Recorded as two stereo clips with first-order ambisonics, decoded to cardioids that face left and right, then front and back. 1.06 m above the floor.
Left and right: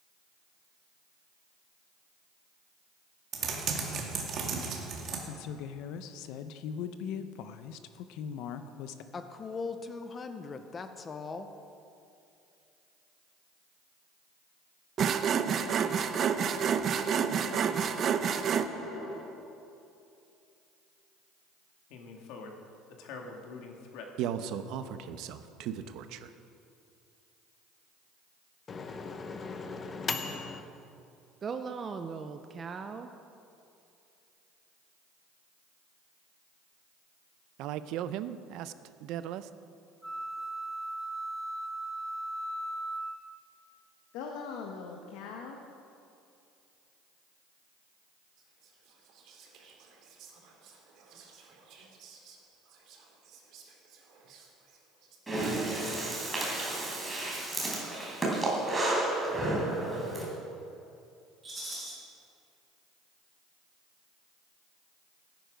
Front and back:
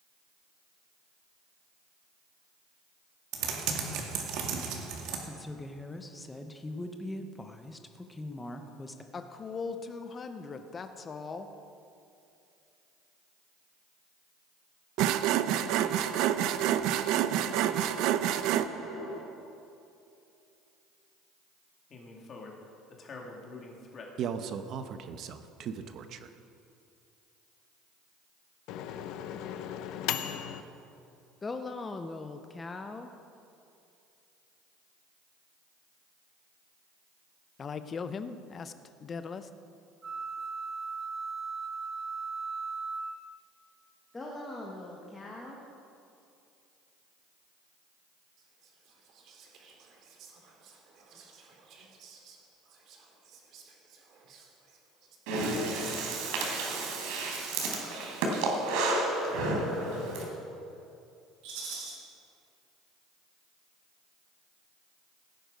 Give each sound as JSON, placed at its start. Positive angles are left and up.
{"t": 3.3, "sound": "typing on a keyboard", "azimuth_deg": -145, "distance_m": 1.8}
{"t": 5.3, "sound": "a woman speaking", "azimuth_deg": 80, "distance_m": 0.8}
{"t": 9.1, "sound": "a woman speaking", "azimuth_deg": 45, "distance_m": 0.6}
{"t": 15.0, "sound": "sawing", "azimuth_deg": -150, "distance_m": 0.5}
{"t": 21.9, "sound": "a man speaking", "azimuth_deg": 60, "distance_m": 2.0}
{"t": 24.2, "sound": "a man speaking", "azimuth_deg": -125, "distance_m": 0.7}
{"t": 28.7, "sound": "a microwave", "azimuth_deg": 25, "distance_m": 0.7}
{"t": 31.4, "sound": "a woman speaking", "azimuth_deg": -55, "distance_m": 0.5}
{"t": 37.6, "sound": "a man speaking", "azimuth_deg": -65, "distance_m": 0.5}
{"t": 40.0, "sound": "a flute", "azimuth_deg": -175, "distance_m": 0.8}
{"t": 44.1, "sound": "a woman speaking", "azimuth_deg": 80, "distance_m": 1.3}
{"t": 48.4, "sound": "whispering", "azimuth_deg": -135, "distance_m": 2.5}
{"t": 55.3, "sound": "breathing", "azimuth_deg": -170, "distance_m": 3.0}
{"t": 61.4, "sound": "a rattle", "azimuth_deg": -170, "distance_m": 5.5}